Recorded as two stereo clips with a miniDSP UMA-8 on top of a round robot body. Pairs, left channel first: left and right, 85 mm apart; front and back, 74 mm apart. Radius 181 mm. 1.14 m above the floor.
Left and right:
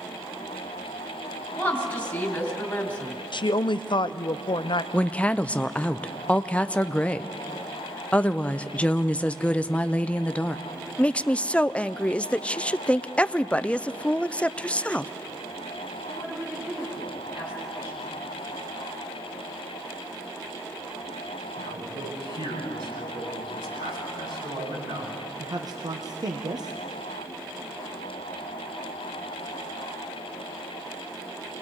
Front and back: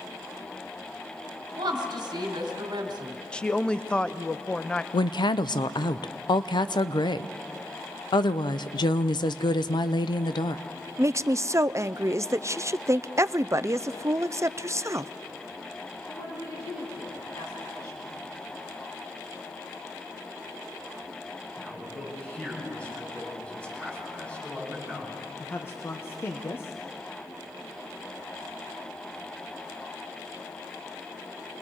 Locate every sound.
1.6 s a woman speaking: 160° left, 2 m
3.3 s a woman speaking: 75° left, 0.6 m
4.9 s a woman speaking: 15° left, 0.5 m
11.0 s a woman speaking: 160° left, 0.6 m
16.1 s a woman speaking: 25° right, 4.5 m
21.6 s a man speaking: 75° right, 9 m
25.4 s a man speaking: 55° right, 1.2 m